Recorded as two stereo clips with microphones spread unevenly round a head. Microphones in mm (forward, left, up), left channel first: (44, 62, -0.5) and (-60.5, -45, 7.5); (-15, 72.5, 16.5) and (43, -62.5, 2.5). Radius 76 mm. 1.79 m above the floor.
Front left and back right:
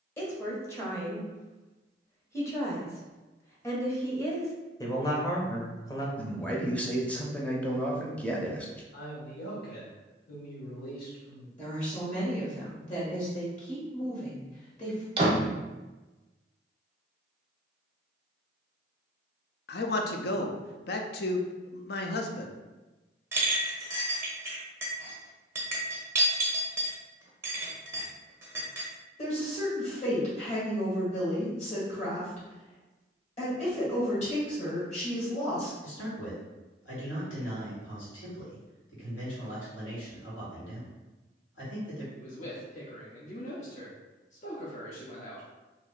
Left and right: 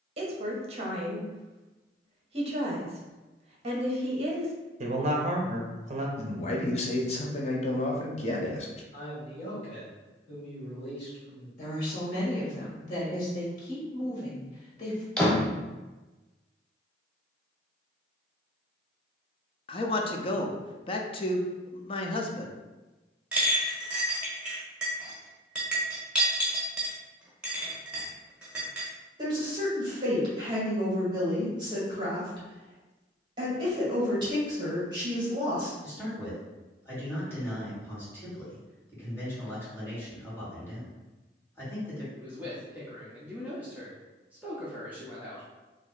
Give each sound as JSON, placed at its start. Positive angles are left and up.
{"t": 0.2, "sound": "a woman speaking", "azimuth_deg": -25, "distance_m": 1.0}
{"t": 4.8, "sound": "a man speaking", "azimuth_deg": -25, "distance_m": 0.8}
{"t": 6.2, "sound": "a man speaking", "azimuth_deg": 130, "distance_m": 0.7}
{"t": 8.9, "sound": "a man speaking", "azimuth_deg": 65, "distance_m": 1.8}
{"t": 11.6, "sound": "a woman speaking", "azimuth_deg": 85, "distance_m": 1.4}
{"t": 15.2, "sound": "a door slam", "azimuth_deg": -170, "distance_m": 0.7}
{"t": 19.7, "sound": "a man speaking", "azimuth_deg": 65, "distance_m": 0.5}
{"t": 23.3, "sound": "a clink", "azimuth_deg": -150, "distance_m": 0.9}
{"t": 29.2, "sound": "a woman speaking", "azimuth_deg": -5, "distance_m": 1.9}
{"t": 35.8, "sound": "a man speaking", "azimuth_deg": 40, "distance_m": 1.9}
{"t": 42.1, "sound": "a man speaking", "azimuth_deg": 15, "distance_m": 0.8}